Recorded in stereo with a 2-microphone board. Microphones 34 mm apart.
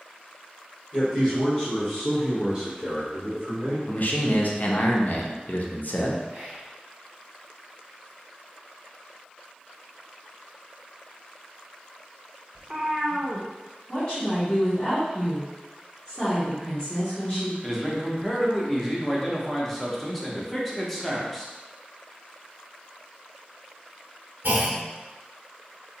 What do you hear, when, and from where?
0.9 s a man speaking: 35° left (ahead or behind), 1.7 m; by 3.8 s 50° right (ahead or behind), 1.6 m
3.9 s a man speaking: 55° left (ahead or behind), 0.5 m
6.3 s whispering: 40° right (ahead or behind), 1.4 m
12.6 s a cat meowing: 30° right (ahead or behind), 0.6 m
13.9 s a woman speaking: 20° left (ahead or behind), 1.5 m
17.6 s a man speaking: 5° left (ahead or behind), 0.7 m
24.4 s a clunk: 65° right (ahead or behind), 0.9 m